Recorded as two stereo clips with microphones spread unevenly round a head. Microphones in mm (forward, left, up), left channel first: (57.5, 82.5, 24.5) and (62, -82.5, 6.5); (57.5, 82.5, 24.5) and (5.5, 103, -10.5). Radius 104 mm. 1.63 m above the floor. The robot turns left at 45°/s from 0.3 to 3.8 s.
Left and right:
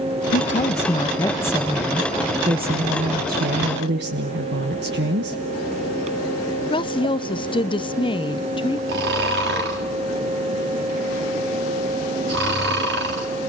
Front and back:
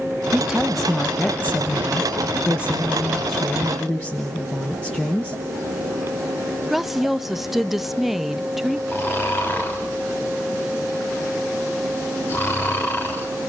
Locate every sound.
0.3 s a woman speaking: 70° left, 1.2 m; by 5.4 s 85° right, 1.2 m
6.7 s a woman speaking: 45° left, 0.6 m
8.9 s snoring: 100° right, 4.5 m